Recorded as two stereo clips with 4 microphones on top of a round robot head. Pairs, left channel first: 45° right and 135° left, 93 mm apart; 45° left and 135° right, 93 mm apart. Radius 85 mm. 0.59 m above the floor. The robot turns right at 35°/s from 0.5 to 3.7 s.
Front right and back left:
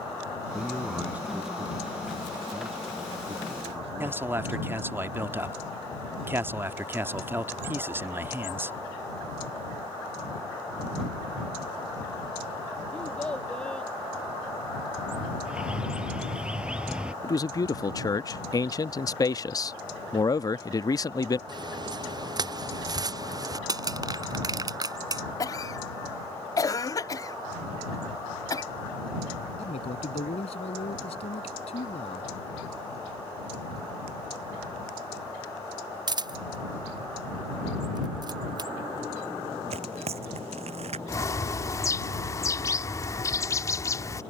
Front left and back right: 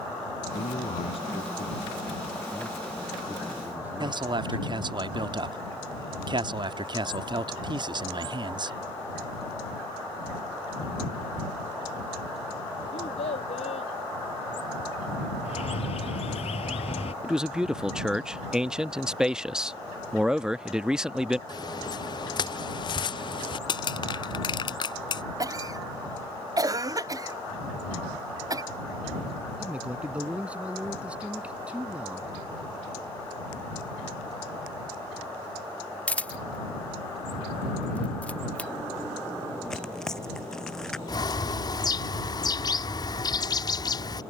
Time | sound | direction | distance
0.5 | a man speaking | 40° left | ?
4.0 | a man speaking | 160° right | ?
12.9 | a child speaking | 35° left | ?
15.4 | a bird | 55° left | ?
17.2 | a man speaking | 55° right | ?
21.5 | footsteps | 90° left | ?
23.7 | crushing | 85° left | ?
25.4 | a cough | 90° right | ?
29.6 | a man speaking | 60° right | ?
36.1 | a camera shutter | 115° left | ?
39.7 | tearing paper | 130° left | ?
41.1 | a bird | 10° left | ?